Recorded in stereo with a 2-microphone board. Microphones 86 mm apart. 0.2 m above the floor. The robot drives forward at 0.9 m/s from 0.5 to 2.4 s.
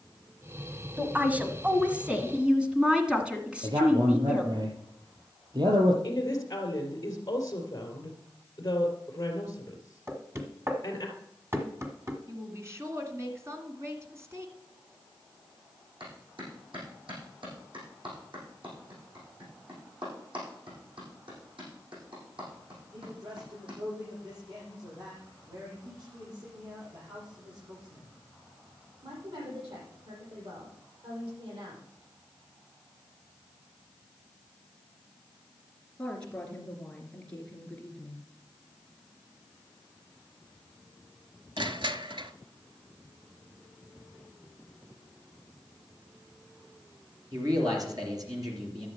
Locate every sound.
1.0 s a woman speaking: 20° right (ahead or behind), 1.1 m; by 4.5 s 10° right (ahead or behind), 1.7 m
3.6 s a man speaking: 60° right (ahead or behind), 4 m
6.0 s a woman speaking: 35° left (ahead or behind), 3 m
10.1 s knocking: 35° right (ahead or behind), 1.3 m
12.3 s a woman speaking: 35° right (ahead or behind), 1.9 m
16.0 s a clap: 70° right (ahead or behind), 7 m
22.9 s a man speaking: 65° right (ahead or behind), 7 m
29.0 s a woman speaking: 75° right (ahead or behind), 7.5 m
36.0 s a woman speaking: 10° left (ahead or behind), 2.5 m
41.6 s crushing: 70° right (ahead or behind), 0.5 m
47.3 s a man speaking: 45° right (ahead or behind), 3.5 m